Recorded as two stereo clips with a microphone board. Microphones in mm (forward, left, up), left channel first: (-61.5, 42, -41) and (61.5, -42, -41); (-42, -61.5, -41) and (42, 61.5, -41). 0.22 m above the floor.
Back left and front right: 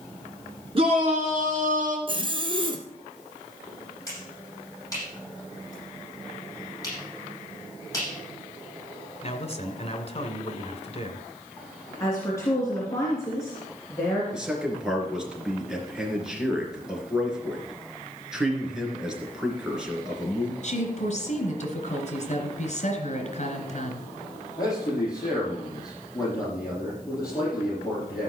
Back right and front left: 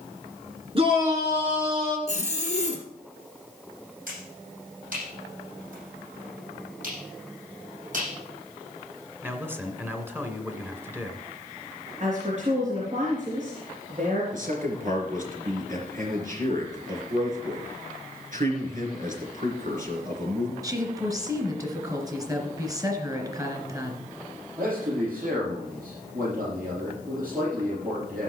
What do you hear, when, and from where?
0.8 s a shout: 10° left, 2.5 m; by 2.0 s 40° right, 2.5 m
2.1 s a zipper: 90° right, 1.8 m
4.1 s a finger snap: 80° left, 8 m
9.2 s a man speaking: 125° left, 1.9 m
12.0 s a woman speaking: 80° left, 3 m
14.3 s a man speaking: 50° left, 3.5 m
20.6 s a woman speaking: 120° left, 2.5 m
24.6 s a man speaking: 80° left, 6.5 m